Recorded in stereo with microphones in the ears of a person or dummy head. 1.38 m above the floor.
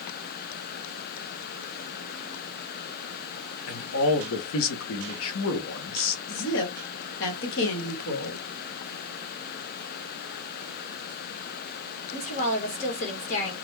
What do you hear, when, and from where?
3.7 s a man speaking: 75° left (ahead or behind), 0.7 m
6.3 s a woman speaking: 65° left (ahead or behind), 1.2 m
12.1 s a woman speaking: 40° left (ahead or behind), 1.2 m